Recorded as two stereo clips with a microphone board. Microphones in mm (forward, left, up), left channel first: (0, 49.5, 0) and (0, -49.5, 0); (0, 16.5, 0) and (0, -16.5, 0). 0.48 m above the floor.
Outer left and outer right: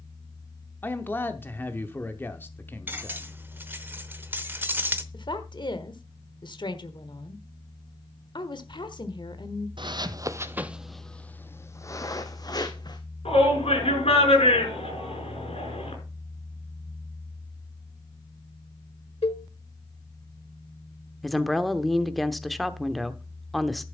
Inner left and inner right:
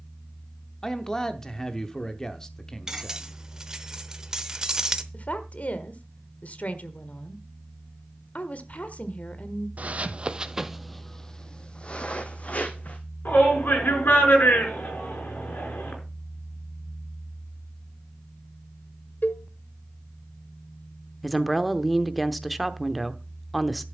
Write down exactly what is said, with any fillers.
"I am glad to have you for a guest," the king said. "The fact is," the stranger went on, "I was passing here and..." "Oh, the humanities!" His umbrella leaned against a shop window on the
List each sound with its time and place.
0.8 s a man speaking: 20° left (ahead or behind), 0.9 m
2.9 s cutlery clinking: 20° right (ahead or behind), 0.8 m
5.1 s a woman speaking: 50° left (ahead or behind), 1.2 m
9.8 s footsteps: 55° right (ahead or behind), 0.7 m; by 13.0 s 45° left (ahead or behind), 1.5 m
13.2 s a shout: 80° left, 5.5 m
19.2 s a cowbell: 75° left (ahead or behind), 0.7 m
21.2 s a woman speaking: centre (ahead or behind), 0.8 m